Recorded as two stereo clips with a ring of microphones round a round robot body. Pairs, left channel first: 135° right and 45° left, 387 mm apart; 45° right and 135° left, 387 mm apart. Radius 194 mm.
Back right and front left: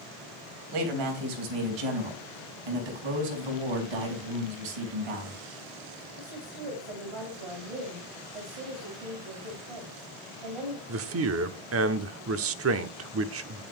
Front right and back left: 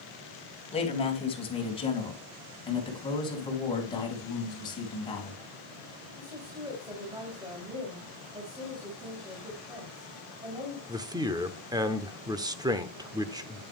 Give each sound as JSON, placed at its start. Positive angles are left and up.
{"t": 0.7, "sound": "a man speaking", "azimuth_deg": 30, "distance_m": 3.0}
{"t": 6.2, "sound": "a woman speaking", "azimuth_deg": 55, "distance_m": 3.0}
{"t": 10.9, "sound": "a man speaking", "azimuth_deg": 60, "distance_m": 0.8}